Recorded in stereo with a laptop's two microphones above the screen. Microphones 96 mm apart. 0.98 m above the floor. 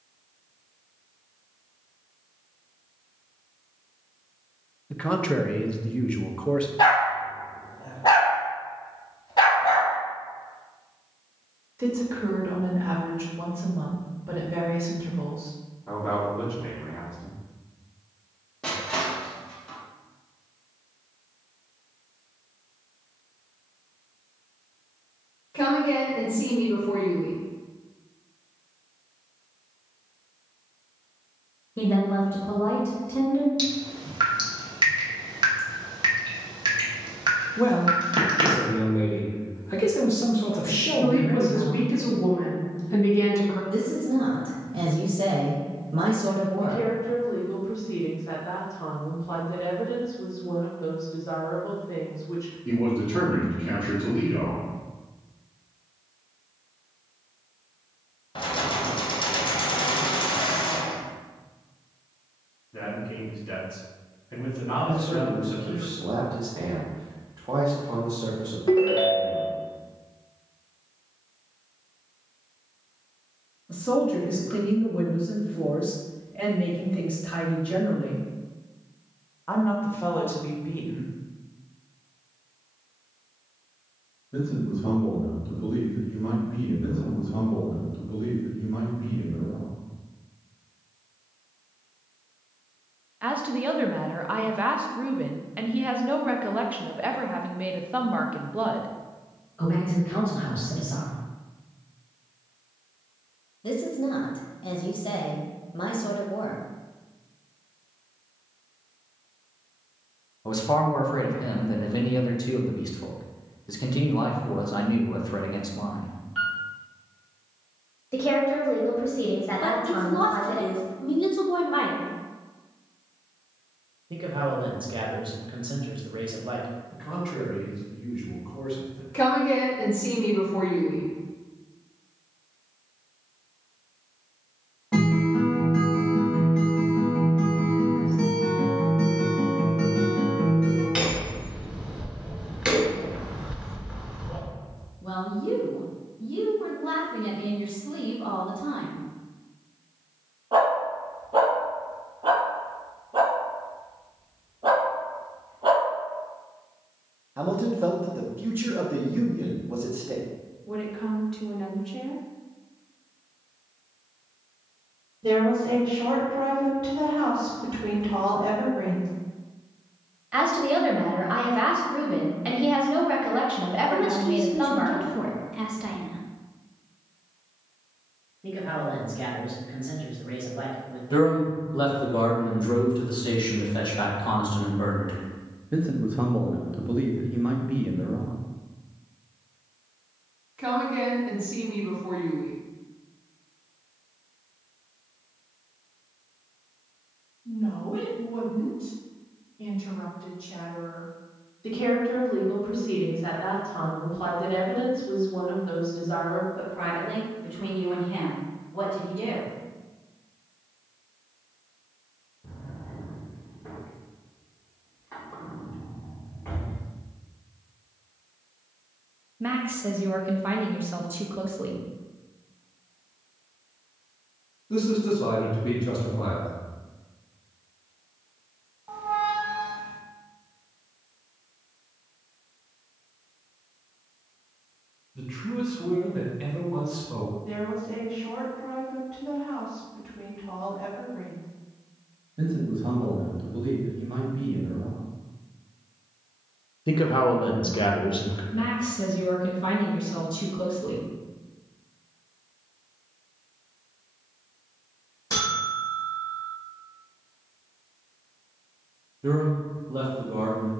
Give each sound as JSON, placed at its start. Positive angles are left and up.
{"t": 4.9, "sound": "a man speaking", "side_deg": 10, "distance_m": 0.5}
{"t": 6.8, "sound": "a dog barking", "side_deg": 50, "distance_m": 1.0}
{"t": 11.8, "sound": "a woman speaking", "side_deg": -25, "distance_m": 1.3}
{"t": 15.9, "sound": "a man speaking", "side_deg": 20, "distance_m": 1.8}
{"t": 18.6, "sound": "crushing", "side_deg": 10, "distance_m": 1.0}
{"t": 25.5, "sound": "a woman speaking", "side_deg": 50, "distance_m": 1.1}
{"t": 31.8, "sound": "a woman speaking", "side_deg": 25, "distance_m": 0.7}
{"t": 33.6, "sound": "dripping", "side_deg": -55, "distance_m": 0.9}
{"t": 37.6, "sound": "a man speaking", "side_deg": 30, "distance_m": 0.6}
{"t": 41.0, "sound": "a woman speaking", "side_deg": 30, "distance_m": 0.9}
{"t": 43.7, "sound": "a woman speaking", "side_deg": -70, "distance_m": 1.0}
{"t": 46.6, "sound": "a woman speaking", "side_deg": 35, "distance_m": 0.9}
{"t": 52.6, "sound": "a man speaking", "side_deg": 15, "distance_m": 1.7}
{"t": 58.4, "sound": "keys jangling", "side_deg": 65, "distance_m": 0.5}
{"t": 62.7, "sound": "a man speaking", "side_deg": 50, "distance_m": 2.0}
{"t": 64.9, "sound": "a man speaking", "side_deg": -45, "distance_m": 0.7}
{"t": 68.7, "sound": "a ringtone", "side_deg": 50, "distance_m": 0.7}
{"t": 73.7, "sound": "a woman speaking", "side_deg": 15, "distance_m": 1.4}
{"t": 79.5, "sound": "a woman speaking", "side_deg": 25, "distance_m": 0.5}
{"t": 84.3, "sound": "a man speaking", "side_deg": 40, "distance_m": 2.0}
{"t": 86.8, "sound": "a man speaking", "side_deg": 50, "distance_m": 1.5}
{"t": 93.2, "sound": "a woman speaking", "side_deg": -15, "distance_m": 0.6}
{"t": 99.6, "sound": "a man speaking", "side_deg": 15, "distance_m": 1.1}
{"t": 103.6, "sound": "a woman speaking", "side_deg": 60, "distance_m": 0.6}
{"t": 110.5, "sound": "a man speaking", "side_deg": 40, "distance_m": 0.6}
{"t": 116.3, "sound": "a piano", "side_deg": 0, "distance_m": 1.5}
{"t": 118.1, "sound": "a woman speaking", "side_deg": 25, "distance_m": 0.8}
{"t": 119.6, "sound": "a woman speaking", "side_deg": 60, "distance_m": 0.5}
{"t": 124.1, "sound": "a man speaking", "side_deg": -60, "distance_m": 0.7}
{"t": 126.9, "sound": "a man speaking", "side_deg": 5, "distance_m": 1.7}
{"t": 129.1, "sound": "a woman speaking", "side_deg": 20, "distance_m": 1.9}
{"t": 134.9, "sound": "a guitar", "side_deg": 10, "distance_m": 1.2}
{"t": 140.9, "sound": "hammering", "side_deg": -10, "distance_m": 1.0}
{"t": 145.0, "sound": "a woman speaking", "side_deg": 55, "distance_m": 1.6}
{"t": 150.5, "sound": "a dog barking", "side_deg": -60, "distance_m": 1.2}
{"t": 157.4, "sound": "a man speaking", "side_deg": -25, "distance_m": 0.8}
{"t": 160.7, "sound": "a woman speaking", "side_deg": 0, "distance_m": 1.3}
{"t": 165.2, "sound": "a woman speaking", "side_deg": -55, "distance_m": 1.3}
{"t": 170.3, "sound": "a woman speaking", "side_deg": -10, "distance_m": 0.8}
{"t": 173.9, "sound": "a woman speaking", "side_deg": -10, "distance_m": 1.0}
{"t": 178.4, "sound": "a man speaking", "side_deg": 20, "distance_m": 1.5}
{"t": 181.1, "sound": "a man speaking", "side_deg": 55, "distance_m": 0.9}
{"t": 185.7, "sound": "a man speaking", "side_deg": -15, "distance_m": 0.6}
{"t": 190.6, "sound": "a woman speaking", "side_deg": -15, "distance_m": 1.3}
{"t": 197.4, "sound": "a woman speaking", "side_deg": 55, "distance_m": 1.8}
{"t": 201.6, "sound": "a woman speaking", "side_deg": 60, "distance_m": 1.7}
{"t": 206.6, "sound": "a woman speaking", "side_deg": 15, "distance_m": 1.5}
{"t": 212.4, "sound": "a drawer", "side_deg": 25, "distance_m": 1.5}
{"t": 219.4, "sound": "a woman speaking", "side_deg": -25, "distance_m": 0.7}
{"t": 224.7, "sound": "a man speaking", "side_deg": 55, "distance_m": 1.7}
{"t": 228.9, "sound": "a squeak", "side_deg": -20, "distance_m": 0.6}
{"t": 235.2, "sound": "a man speaking", "side_deg": 0, "distance_m": 1.0}
{"t": 237.4, "sound": "a woman speaking", "side_deg": 5, "distance_m": 1.9}
{"t": 242.4, "sound": "a man speaking", "side_deg": -60, "distance_m": 0.9}
{"t": 246.9, "sound": "a man speaking", "side_deg": 60, "distance_m": 0.6}
{"t": 248.5, "sound": "a woman speaking", "side_deg": 60, "distance_m": 1.5}
{"t": 255.3, "sound": "a buzzer", "side_deg": 35, "distance_m": 1.4}
{"t": 259.2, "sound": "a man speaking", "side_deg": -40, "distance_m": 0.7}